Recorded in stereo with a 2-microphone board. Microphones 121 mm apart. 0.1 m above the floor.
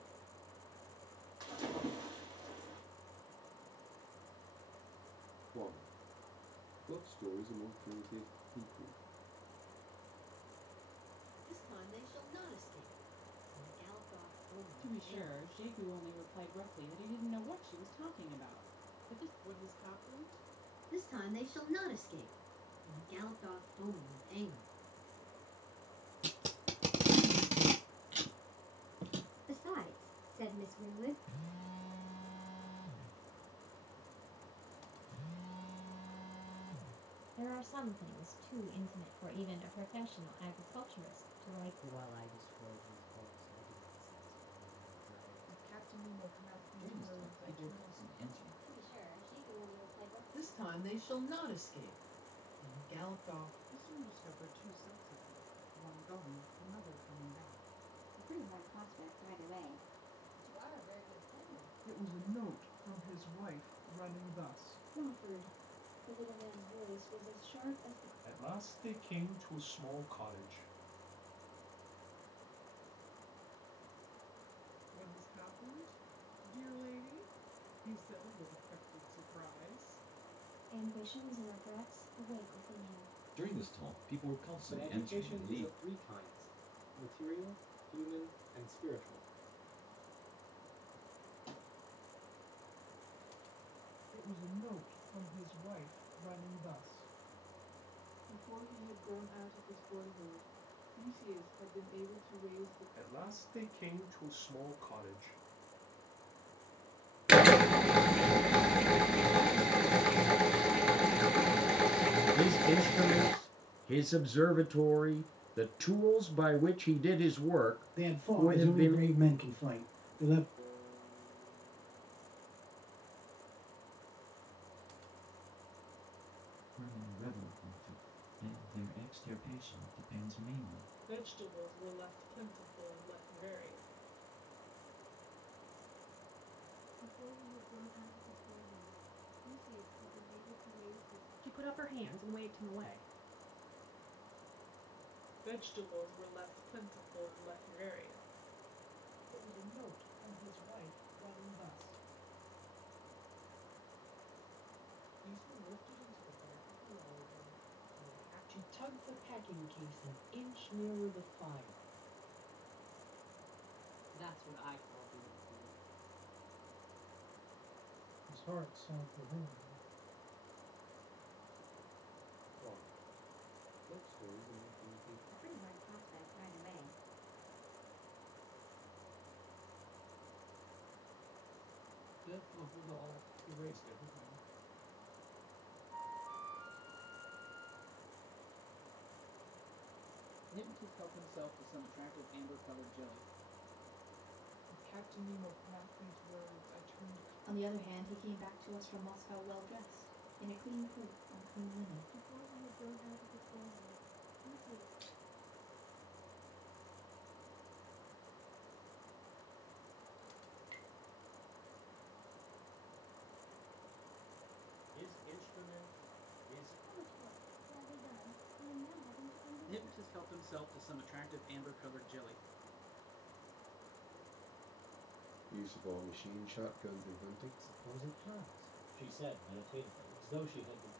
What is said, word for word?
one. What stories among primitive people? This time they shall not escape. And they galloped off over. To be sure, Jegu only replied roughly that he didn't know what she was talking about. But this would his compliment? This time they shall not escape. And he galloped off foaming with anger. Besides, said Miss Winwood, there are some things too intimate for even a professional agriculturist to write. While I destroyed his books, I did not satisfy. Captain Nemo cannot be heard by journals and engine. To be sure, she can only reply roughly. This time they shall not escape. And he galloped off. We soon discovered two sets of them, one going, another coming back. A pretty warm prospect either way. But you are a very good sailor. It was a note from his wife running thus. Crawford. The little man's voice was as sharp as the... At last they came to a small cottage. What has happened, dear lady? He said with affected surprise. Ambitions and regrets awake within him. During this talk, people were constantly entering the lead. Education is of three kinds: material, human, and spiritual. It was a note from his wife running thus. Before he had grown out of his boyhood, Theseus had been able to raise the... At last they came to a small cottage. His instruments, his observatory, the tools by which he did his work... They had fought as only brave men can fight. They left... Rebel infant, and their extirpation depends mainly. Vegetables were less plentiful and less varied. Before he had grown out of his boyhood, Theseus had been able to raise his... She put up her hands and waved him away. Vegetables were less plentiful and less varied. It was a note from his wife running thus. These were lifted into the back of the wagon, and I had to tug the packing case an inch nearer the fire. That's what I call being prolific. His heart sank within him. One. What stories among primitive... A pretty hard prospect either way. Death leveled all, erased everything. Hypnotist helped himself to some attractive amber-colored jelly. As Captain Nemo pronounced these words, I turned... On the other hand, he came back to us from Moscow well-dressed, in a clean coat and clean linen. Before he had grown out of his boyhood, Theseus... His instruments, his... How much work, badly done. I am now having to undo... The hypnotist helped himself to some attractive amber-colored jelly. Use of all machine shotguns in hunting? Suppose it has, she said meditatively, as though she had been...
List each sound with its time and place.
1.4 s a splash: 35° right (ahead or behind), 1.6 m
5.5 s a man speaking: 40° right (ahead or behind), 1.4 m
11.5 s a woman speaking: 55° right (ahead or behind), 3 m
14.8 s a woman speaking: 30° left (ahead or behind), 2 m
19.4 s a woman speaking: 35° left (ahead or behind), 1.6 m
20.9 s a woman speaking: 10° right (ahead or behind), 1.9 m
26.2 s tape being pulled: 75° right (ahead or behind), 0.7 m
29.5 s a woman speaking: 25° right (ahead or behind), 1.2 m
31.3 s a phone buzzing: 60° left (ahead or behind), 1.3 m
37.4 s a woman speaking: 50° left (ahead or behind), 2.5 m
41.8 s a man speaking: 20° left (ahead or behind), 1.1 m
45.5 s a woman speaking: 10° left (ahead or behind), 1.1 m
46.8 s a man speaking: 5° right (ahead or behind), 2 m
48.6 s a woman speaking: 55° right (ahead or behind), 3.5 m
50.3 s a woman speaking: 25° left (ahead or behind), 2 m
53.7 s a woman speaking: 10° left (ahead or behind), 1.1 m
58.1 s a woman speaking: 35° right (ahead or behind), 3.5 m
60.4 s a woman speaking: 40° right (ahead or behind), 1.9 m
61.9 s a woman speaking: 15° right (ahead or behind), 1.8 m
65.0 s a woman speaking: 55° right (ahead or behind), 1.9 m
68.2 s a man speaking: 60° right (ahead or behind), 2.5 m
74.9 s a woman speaking: 20° right (ahead or behind), 2.0 m
80.7 s a woman speaking: 35° left (ahead or behind), 2.5 m
83.4 s a man speaking: 10° left (ahead or behind), 1.5 m
84.7 s a man speaking: centre (ahead or behind), 1.9 m
91.5 s a microwave: 45° left (ahead or behind), 2 m
94.1 s a woman speaking: 60° right (ahead or behind), 3.5 m
98.3 s a woman speaking: 45° right (ahead or behind), 3 m
103.0 s a man speaking: 25° right (ahead or behind), 1.6 m
107.3 s a drill: 5° right (ahead or behind), 0.7 m
112.3 s a man speaking: 5° right (ahead or behind), 1.3 m
118.0 s a man speaking: 20° right (ahead or behind), 1.7 m
120.6 s a piano: 70° right (ahead or behind), 2.5 m
126.8 s a man speaking: 60° right (ahead or behind), 4 m
131.1 s a woman speaking: 40° right (ahead or behind), 1.9 m
137.0 s a woman speaking: 25° right (ahead or behind), 2.5 m
141.4 s a woman speaking: 15° right (ahead or behind), 1.1 m
145.4 s a woman speaking: 10° left (ahead or behind), 1.8 m
149.3 s a woman speaking: 60° right (ahead or behind), 2 m
155.2 s a woman speaking: 55° right (ahead or behind), 3 m
158.5 s a woman speaking: 55° right (ahead or behind), 3 m
164.1 s a man speaking: 15° left (ahead or behind), 2.5 m
168.3 s a man speaking: 30° right (ahead or behind), 1.7 m
172.6 s a man speaking: 20° left (ahead or behind), 2 m
175.3 s a woman speaking: 15° left (ahead or behind), 1.3 m
182.2 s a woman speaking: 10° left (ahead or behind), 2 m
185.9 s a flute: 35° right (ahead or behind), 1.0 m
190.5 s a man speaking: 40° right (ahead or behind), 3 m
194.7 s a woman speaking: 55° right (ahead or behind), 3 m
197.5 s a woman speaking: 35° right (ahead or behind), 1.8 m
202.1 s a woman speaking: 10° left (ahead or behind), 1.4 m
205.0 s crushing: 5° right (ahead or behind), 1.9 m
210.7 s tapping: 45° right (ahead or behind), 1.0 m
214.9 s a man speaking: 25° left (ahead or behind), 1.7 m
216.8 s a woman speaking: 35° left (ahead or behind), 2.5 m
219.7 s a man speaking: 5° right (ahead or behind), 1.1 m
225.5 s a man speaking: 35° right (ahead or behind), 1.6 m
227.6 s a man speaking: 55° right (ahead or behind), 3 m